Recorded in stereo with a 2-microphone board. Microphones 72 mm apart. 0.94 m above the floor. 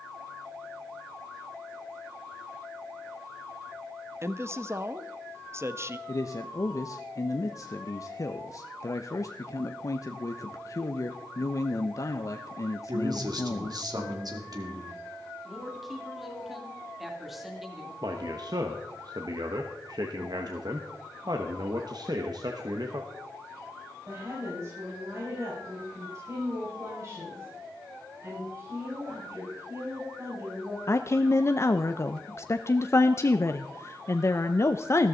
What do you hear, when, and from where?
4.2 s a man speaking: 35° right (ahead or behind), 0.8 m
6.1 s a man speaking: 45° left (ahead or behind), 0.7 m
12.9 s a man speaking: 55° right (ahead or behind), 2.5 m
15.4 s a man speaking: 5° right (ahead or behind), 2.5 m
18.0 s a man speaking: 60° right (ahead or behind), 1.0 m
24.1 s a woman speaking: 40° right (ahead or behind), 6 m
30.9 s a woman speaking: 35° left (ahead or behind), 0.6 m